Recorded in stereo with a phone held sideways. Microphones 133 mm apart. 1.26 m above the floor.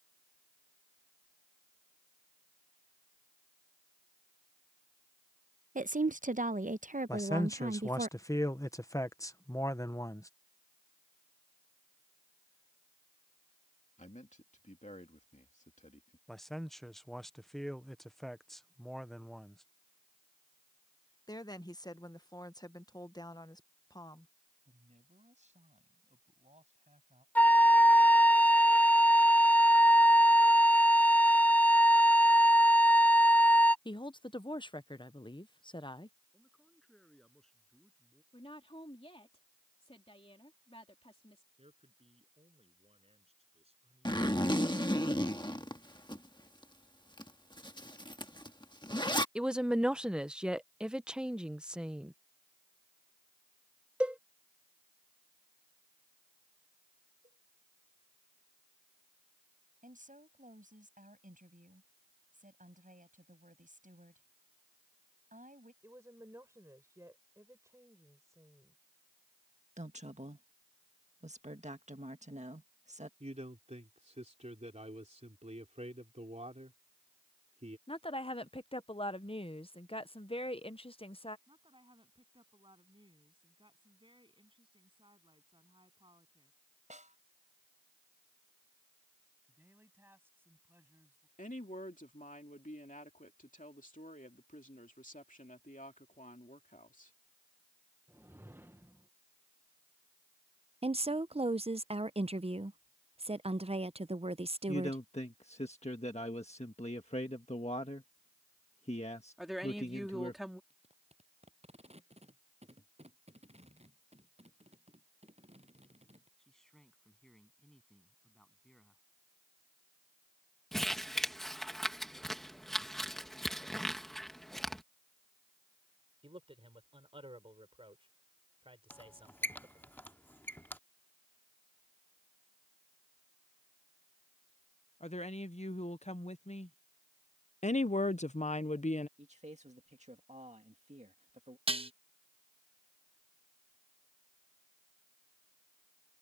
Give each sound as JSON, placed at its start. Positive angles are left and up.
{"t": 5.8, "sound": "a woman speaking", "side_deg": -80}
{"t": 7.1, "sound": "a man speaking", "side_deg": 25}
{"t": 14.0, "sound": "a man speaking", "side_deg": 60}
{"t": 16.3, "sound": "a man speaking", "side_deg": 0}
{"t": 21.3, "sound": "a woman speaking", "side_deg": 30}
{"t": 24.6, "sound": "a man speaking", "side_deg": -60}
{"t": 27.4, "sound": "a flute", "side_deg": 10}
{"t": 33.9, "sound": "a woman speaking", "side_deg": 35}
{"t": 36.3, "sound": "a man speaking", "side_deg": 5}
{"t": 38.3, "sound": "a woman speaking", "side_deg": 45}
{"t": 41.6, "sound": "a man speaking", "side_deg": -50}
{"t": 44.0, "sound": "a zipper", "side_deg": 35}
{"t": 49.4, "sound": "a woman speaking", "side_deg": -10}
{"t": 54.0, "sound": "a cowbell", "side_deg": -10}
{"t": 57.2, "sound": "a cowbell", "side_deg": -90}
{"t": 59.8, "sound": "a woman speaking", "side_deg": -85}
{"t": 65.8, "sound": "a woman speaking", "side_deg": -25}
{"t": 69.8, "sound": "a woman speaking", "side_deg": -60}
{"t": 73.2, "sound": "a man speaking", "side_deg": -60}
{"t": 77.9, "sound": "a woman speaking", "side_deg": 45}
{"t": 81.5, "sound": "a woman speaking", "side_deg": -40}
{"t": 86.9, "sound": "a snare drum", "side_deg": -65}
{"t": 89.5, "sound": "a man speaking", "side_deg": -15}
{"t": 91.4, "sound": "a woman speaking", "side_deg": 85}
{"t": 98.1, "sound": "a whoosh", "side_deg": -15}
{"t": 100.8, "sound": "a woman speaking", "side_deg": -45}
{"t": 104.7, "sound": "a man speaking", "side_deg": 55}
{"t": 109.4, "sound": "a woman speaking", "side_deg": 0}
{"t": 110.7, "sound": "tape being pulled", "side_deg": -50}
{"t": 116.4, "sound": "a man speaking", "side_deg": 0}
{"t": 120.7, "sound": "crumpling", "side_deg": 5}
{"t": 126.2, "sound": "a man speaking", "side_deg": -45}
{"t": 128.9, "sound": "a squeak", "side_deg": 15}
{"t": 135.0, "sound": "a woman speaking", "side_deg": 55}
{"t": 137.6, "sound": "a woman speaking", "side_deg": 65}
{"t": 139.2, "sound": "a man speaking", "side_deg": -60}
{"t": 141.7, "sound": "dishes clattering", "side_deg": -45}